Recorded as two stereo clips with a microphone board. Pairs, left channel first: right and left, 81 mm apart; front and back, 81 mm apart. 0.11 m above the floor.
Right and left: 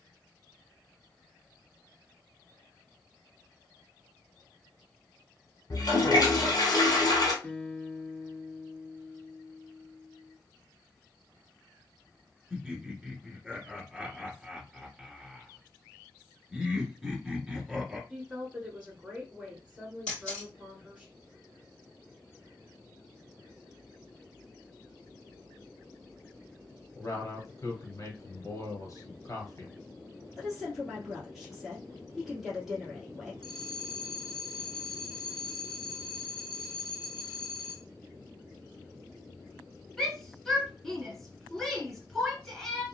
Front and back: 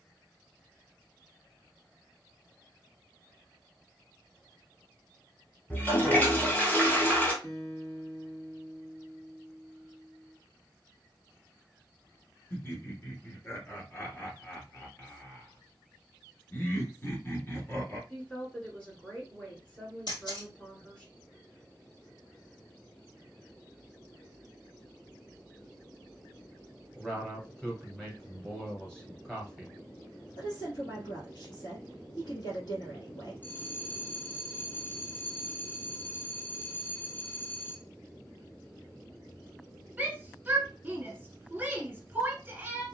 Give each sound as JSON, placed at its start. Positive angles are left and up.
{"t": 5.7, "sound": "a toilet flushing", "azimuth_deg": -65, "distance_m": 1.4}
{"t": 7.4, "sound": "a guitar", "azimuth_deg": -15, "distance_m": 1.0}
{"t": 12.5, "sound": "laughter", "azimuth_deg": 15, "distance_m": 1.3}
{"t": 18.1, "sound": "a woman speaking", "azimuth_deg": 45, "distance_m": 1.5}
{"t": 20.1, "sound": "a camera shutter", "azimuth_deg": -15, "distance_m": 2.0}
{"t": 26.9, "sound": "a man speaking", "azimuth_deg": -80, "distance_m": 1.6}
{"t": 30.4, "sound": "a woman speaking", "azimuth_deg": 5, "distance_m": 2.0}
{"t": 33.4, "sound": "a bell", "azimuth_deg": -65, "distance_m": 0.7}
{"t": 40.0, "sound": "a shout", "azimuth_deg": -170, "distance_m": 1.2}